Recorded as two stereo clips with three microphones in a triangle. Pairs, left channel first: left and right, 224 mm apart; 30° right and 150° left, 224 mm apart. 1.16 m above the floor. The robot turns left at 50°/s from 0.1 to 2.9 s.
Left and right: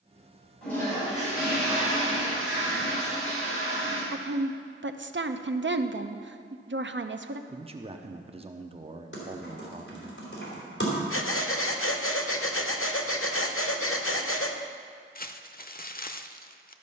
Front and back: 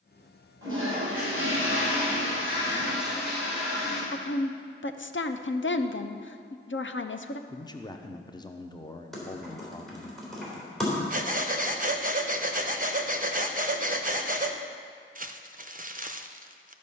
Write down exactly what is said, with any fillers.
I can but stand condemned, then, your highness, would I— Couldn't you rap him up at his own door and hold him in coffin?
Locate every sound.
0.6 s a toilet flushing: straight behind, 4.5 m; by 4.0 s 65° left, 4.5 m
4.1 s a woman speaking: 60° right, 0.6 m
7.5 s a man speaking: 75° right, 0.7 m
9.1 s typing on a keyboard: 60° left, 3.5 m
11.1 s breathing: 100° left, 0.7 m
15.2 s crumpling: 115° left, 0.5 m